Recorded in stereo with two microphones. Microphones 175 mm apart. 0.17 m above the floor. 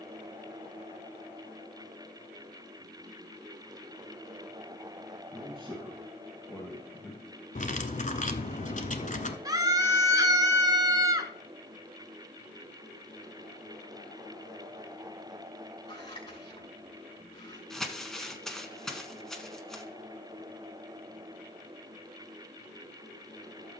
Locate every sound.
5.3 s a man speaking: 25° left (ahead or behind), 3 m
7.5 s cutlery clinking: 45° left (ahead or behind), 1.0 m
9.4 s a scream: 20° right (ahead or behind), 1.7 m
15.9 s scissors: 30° left (ahead or behind), 7 m
17.7 s crumpling: 5° left (ahead or behind), 1.7 m